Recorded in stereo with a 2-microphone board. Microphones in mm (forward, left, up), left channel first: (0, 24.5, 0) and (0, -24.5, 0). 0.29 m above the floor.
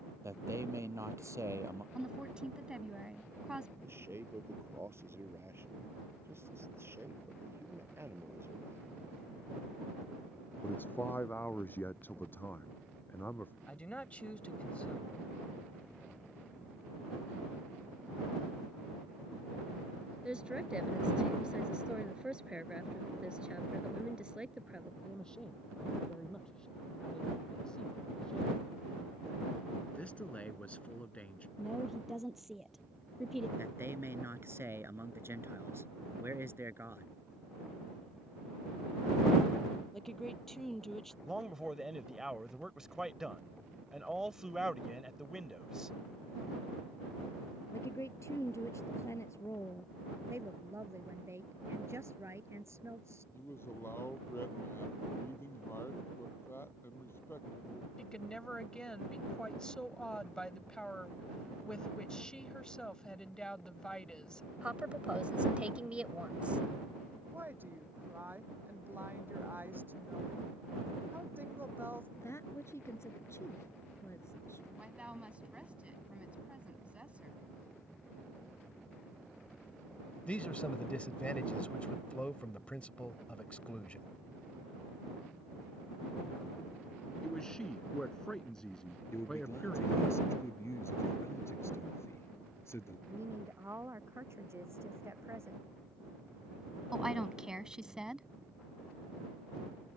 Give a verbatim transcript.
that they may not say among... On the fourteenth of February, Crosby... The shape of the cross is irrational, just as the shape of a human animal is irrational. But it's five hours yet till the time, and I'm a... I do not choose to consume... There's direct evidence, too, besides the story in the first paragraph of this chapter, that women dislike the prevalent. I am ashamed. Very much ashamed. I see it. Ashamed. This delay was full of danger. No, he doesn't see it. Repeat it. That they may not say among the Gentiles, where is their God? Like a great tune to which... Long before the end of the hour, the work was quite done, and all flew out again at the windows. Like a great tune to which the planets roll. They looked lovely when baked, and just right, and smelled... He was a loud, red man, breathing hard, but fat and respectable. It could never again be quite so awed by the power with which she herself had endowed the Vidas. Popper proposes taking me at once. Why do you cry and blind your eyes to knowing? How dingle bells... That which he considered chief was... Why thou must wrest it from its present possessor. These are some of the disadvantages which would flow from the principle of exclusion. It was she who had frightened Zizi by appearing to such good news of the lunatics, Timothy, said the... We need all our cartridges just at present. Oh, I don't care, she said.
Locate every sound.
0.2 s a man speaking: 80° right
1.9 s a woman speaking: 20° right (ahead or behind)
3.8 s a man speaking: 60° right (ahead or behind)
10.6 s a man speaking: 40° left (ahead or behind)
13.7 s a man speaking: 25° left (ahead or behind)
20.2 s a woman speaking: 20° right (ahead or behind)
25.0 s a man speaking: 15° left (ahead or behind)
29.9 s a man speaking: 25° left (ahead or behind)
31.6 s a woman speaking: 5° right (ahead or behind)
33.6 s a man speaking: 55° right (ahead or behind)
39.9 s a woman speaking: 5° left (ahead or behind)
41.3 s a man speaking: 10° right (ahead or behind)
47.7 s a woman speaking: 75° left (ahead or behind)
50.3 s a woman speaking: 70° right (ahead or behind)
53.3 s a man speaking: 55° left (ahead or behind)
58.0 s a woman speaking: 15° left (ahead or behind)
64.6 s a woman speaking: 25° right (ahead or behind)
67.3 s a woman speaking: 40° right (ahead or behind)
72.2 s a woman speaking: 65° left (ahead or behind)
74.8 s a woman speaking: 25° right (ahead or behind)
80.3 s a man speaking: 25° left (ahead or behind)
87.2 s a man speaking: 15° left (ahead or behind)
89.1 s a man speaking: 65° left (ahead or behind)
93.1 s a woman speaking: 60° right (ahead or behind)
96.9 s a woman speaking: 15° right (ahead or behind)